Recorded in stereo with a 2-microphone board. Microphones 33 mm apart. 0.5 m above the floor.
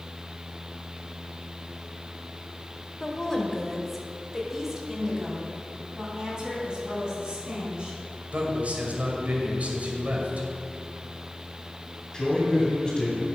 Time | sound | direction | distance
3.0 | a woman speaking | 15° left (ahead or behind) | 1.4 m
8.3 | a man speaking | 40° right (ahead or behind) | 2 m
12.1 | a man speaking | 25° left (ahead or behind) | 4 m